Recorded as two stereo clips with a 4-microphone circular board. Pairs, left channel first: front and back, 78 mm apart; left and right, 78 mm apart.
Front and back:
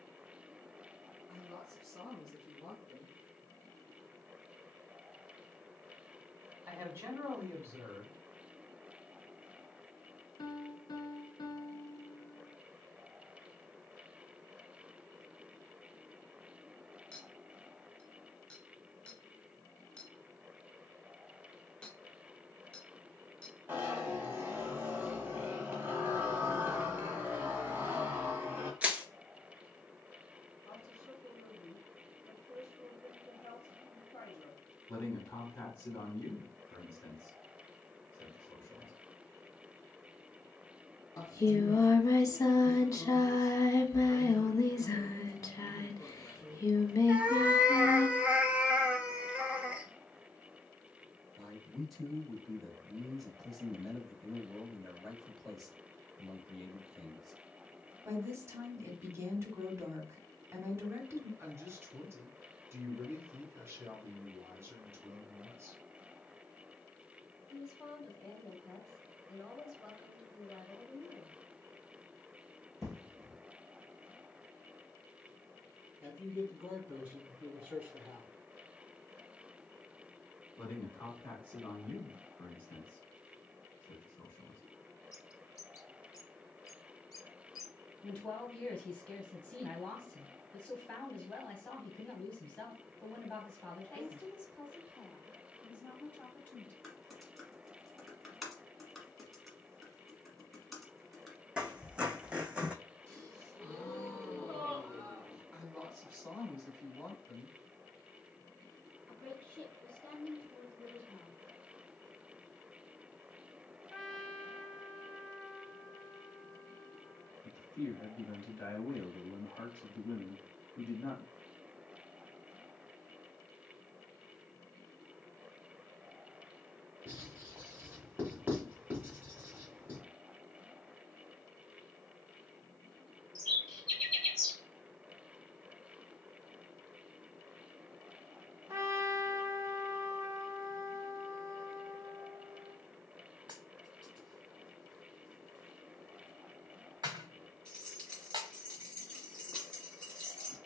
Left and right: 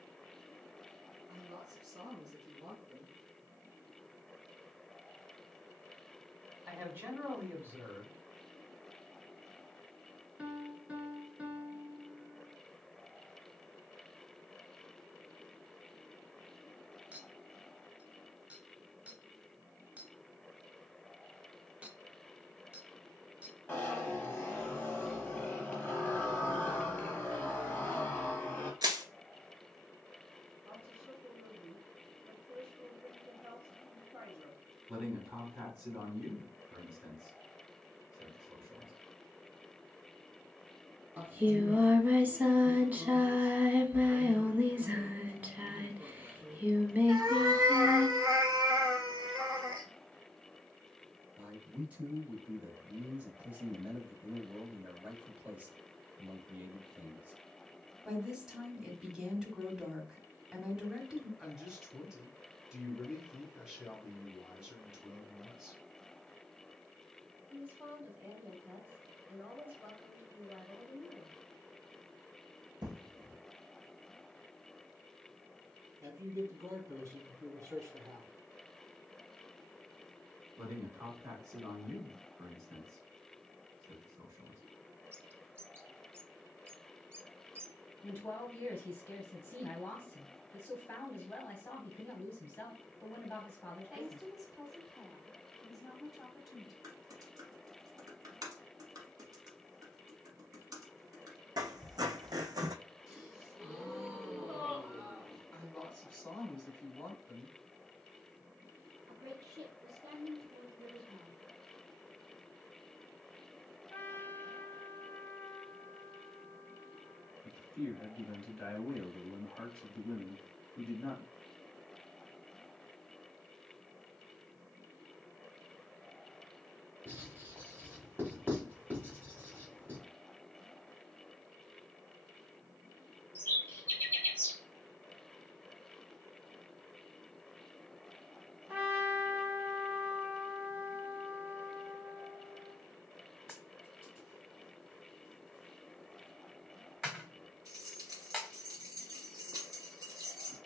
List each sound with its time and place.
1.3 s a woman speaking: 95° right, 2.0 m
6.7 s a man speaking: 135° right, 1.3 m
10.4 s a piano: 20° right, 0.5 m
17.1 s a clink: 50° right, 0.6 m
23.7 s a zipper: 140° left, 1.1 m
28.8 s crushing: 105° right, 0.6 m
30.7 s a woman speaking: 35° right, 1.7 m
34.9 s a man speaking: 40° right, 1.6 m
41.2 s singing: 25° right, 0.6 m
47.1 s a cat meowing: 105° right, 0.8 m
51.4 s a man speaking: 90° right, 1.0 m
58.0 s a woman speaking: 165° right, 1.2 m
61.4 s a man speaking: 170° right, 1.4 m
67.5 s a woman speaking: 110° right, 1.3 m
72.8 s an explosion: 90° right, 1.8 m
76.0 s a man speaking: 105° right, 2.0 m
80.6 s a man speaking: 55° right, 1.7 m
85.1 s a bird: 35° right, 0.5 m
88.0 s a man speaking: 55° left, 1.5 m
93.9 s a woman speaking: straight ahead, 1.3 m
96.8 s typing on a keyboard: 90° right, 1.2 m
101.6 s a squeak: 105° right, 0.5 m
103.1 s a gasp: 20° right, 1.7 m
105.5 s a woman speaking: 45° left, 1.2 m
109.1 s a woman speaking: 70° right, 2.5 m
113.9 s a trumpet: 60° left, 0.7 m
117.4 s a man speaking: 25° left, 1.0 m
127.0 s writing: 130° right, 1.4 m
133.3 s a bird: 65° left, 1.4 m
138.7 s a trumpet: 140° right, 1.0 m
143.5 s a dropped coin: 175° right, 1.2 m
147.7 s keys jangling: 75° right, 1.8 m